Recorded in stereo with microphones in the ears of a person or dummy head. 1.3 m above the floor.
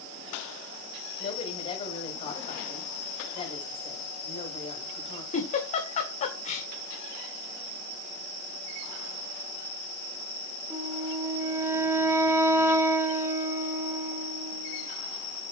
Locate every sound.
1.2 s a woman speaking: 40° left (ahead or behind), 6 m
5.3 s a giggle: 45° left (ahead or behind), 2.0 m
10.7 s a flute: 20° right (ahead or behind), 2.5 m